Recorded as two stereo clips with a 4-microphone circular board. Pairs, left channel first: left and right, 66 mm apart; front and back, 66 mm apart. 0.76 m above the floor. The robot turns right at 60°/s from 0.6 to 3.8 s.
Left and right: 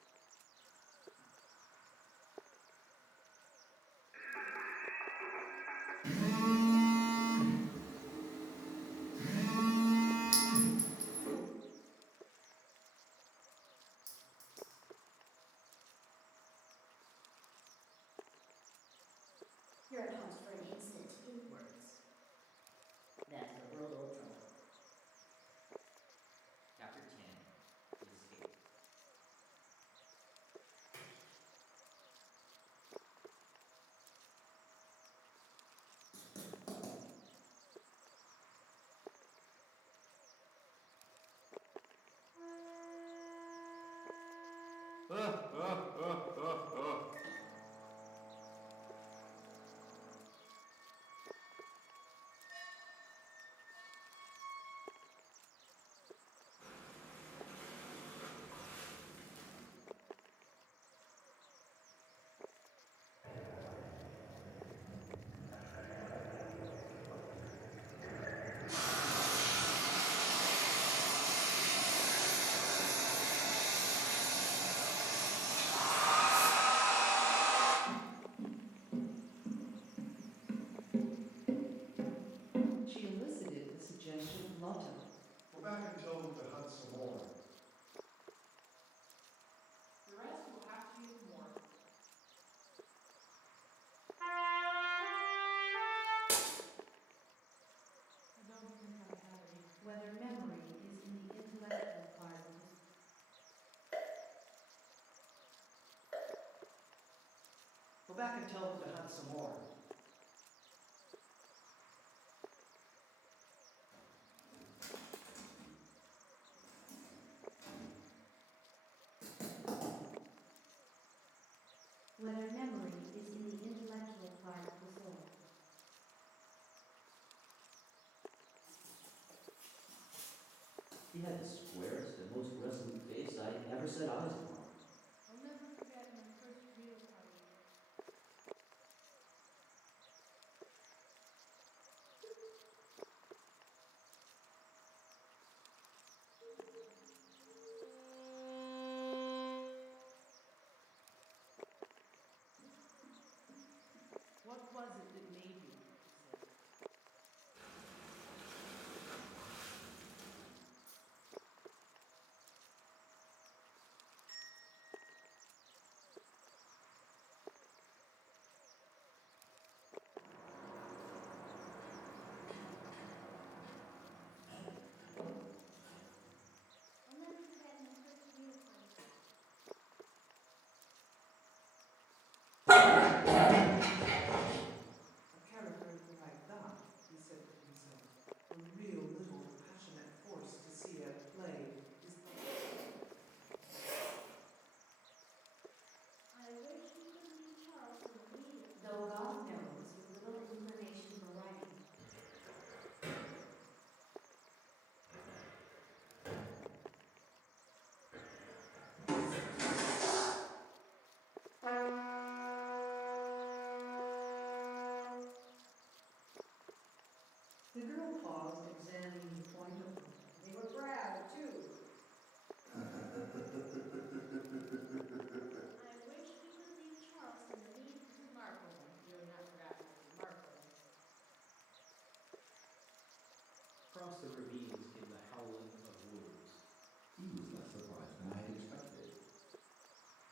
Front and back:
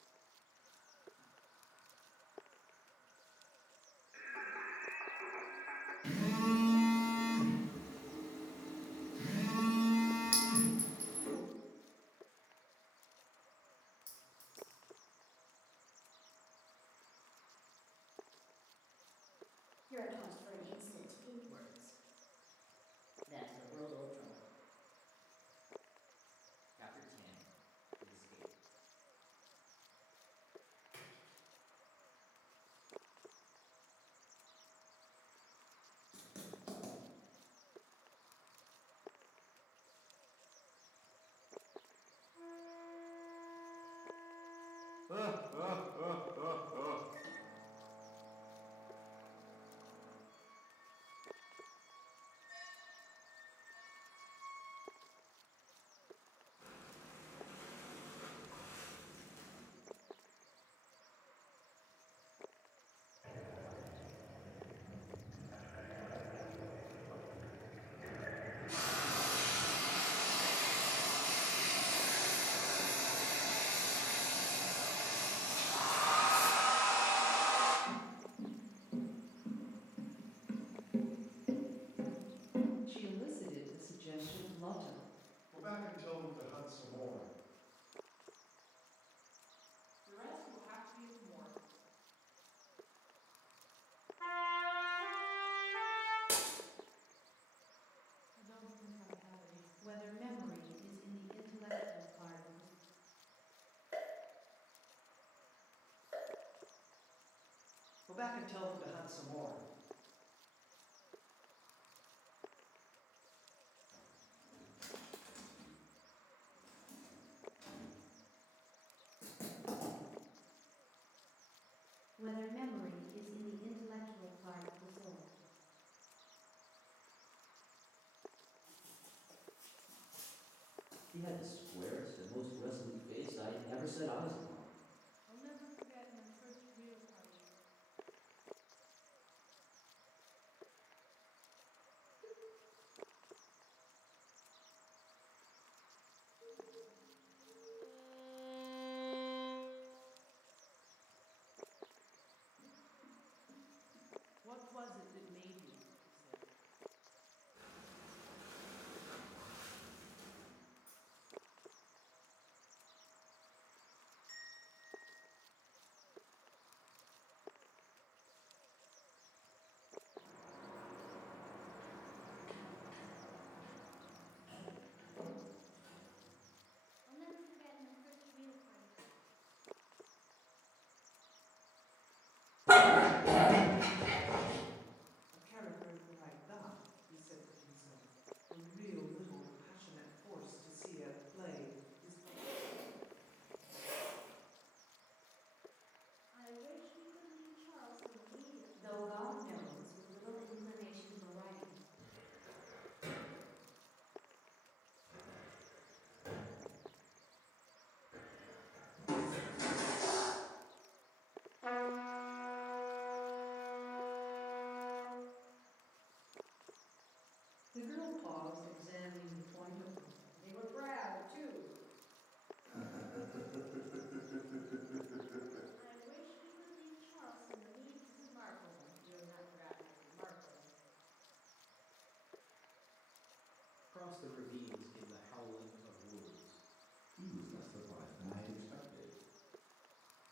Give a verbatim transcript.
You're tossed for an instant to think words. That's the world old trouble. Chapter ten. The Escape. Ah, ah, ah, ah, ah. Go back and tell them to hunt some more. The rest will have to use more. I don't think I have any. Whether memory is in the intellectual part of it. Go back and tell them to hunt some more. Whether memory is in the intellectual part of the soul. He had the squarest and most resolute face I had ever set eyes upon. I'll never forget my first real party. What was it that made you? I'll never forget my first real Though God knows, with little inclination for writing. The girl paused, examining the point of them. They were proud, too. I wish we could leave Charleston and leave to Markham. You're not forgotten Markham. Across the ravines came the howling of wolves. He was less surprised than I had expected.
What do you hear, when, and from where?
4.1 s singing: 165° left, 0.5 m
6.0 s a phone buzzing: 80° right, 1.6 m
10.3 s a clink: 125° left, 0.8 m
14.1 s a clink: 65° right, 1.0 m
19.9 s a woman speaking: 45° right, 1.3 m
21.5 s a man speaking: 95° right, 0.7 m
26.8 s a man speaking: 160° right, 0.8 m
30.9 s a splash: 60° left, 1.9 m
36.1 s writing: 100° left, 0.9 m
42.3 s a flute: 30° right, 0.6 m
45.1 s laughter: 175° right, 0.6 m
47.1 s a microwave: 140° left, 0.6 m
50.3 s a squeak: 100° left, 1.7 m
56.6 s breathing: 35° left, 0.8 m
63.2 s breathing: 80° left, 0.8 m
68.7 s frying: 70° right, 2 m
75.5 s a hair dryer: 45° left, 1.7 m
77.9 s footsteps: 15° left, 1.7 m; by 82.7 s 155° right, 1.1 m
82.9 s a woman speaking: 45° left, 0.5 m
84.2 s tearing paper: 25° left, 1.6 m
85.5 s a man speaking: 35° right, 1.9 m
90.1 s a woman speaking: 120° right, 1.4 m
94.2 s a trumpet: 30° right, 1.6 m
96.3 s breaking glass: 135° right, 0.6 m
98.4 s a woman speaking: 45° left, 0.7 m
99.8 s a woman speaking: 100° left, 1.0 m
101.7 s a pop: 155° left, 1.1 m
108.1 s a man speaking: 55° right, 0.8 m
113.9 s a cupboard door: 75° left, 1.0 m
119.2 s writing: 20° right, 1.1 m
122.2 s a woman speaking: 120° right, 0.6 m
128.6 s running footsteps: 65° right, 1.1 m; by 132.0 s 20° left, 2 m
131.1 s a man speaking: 135° left, 0.9 m
135.3 s a woman speaking: 120° right, 0.9 m
142.2 s a cowbell: 60° left, 2.0 m
146.4 s a bird: 70° left, 1.4 m
147.8 s a violin: 85° left, 0.7 m
152.6 s footsteps: 120° right, 2.0 m; by 154.1 s 45° right, 1.5 m
154.4 s a woman speaking: 125° right, 0.5 m
157.5 s breathing: 175° right, 0.9 m
160.9 s keys jangling: 55° right, 2 m
164.3 s a bell: 55° right, 1.1 m
170.2 s a sliding door: 75° left, 1.3 m
177.1 s a woman speaking: 90° left, 0.8 m
179.0 s a snare drum: 135° left, 0.7 m
182.7 s a dog barking: 130° right, 0.8 m
185.3 s a woman speaking: 60° right, 1.2 m
192.2 s a zipper: 120° right, 1.0 m
196.3 s a woman speaking: 100° left, 1.0 m
198.8 s a woman speaking: 120° right, 1.4 m
202.0 s a cupboard door: 150° right, 1.1 m
209.0 s crushing: 10° left, 1.0 m
211.6 s a trumpet: 70° left, 0.6 m
217.7 s a woman speaking: 120° right, 1.2 m
220.3 s a woman speaking: 65° left, 1.7 m
222.7 s laughter: 110° right, 1.2 m
225.8 s a woman speaking: 5° left, 0.8 m
228.1 s a woman speaking: 155° left, 0.8 m
233.9 s a man speaking: 35° left, 0.5 m
237.2 s a man speaking: 140° left, 1.2 m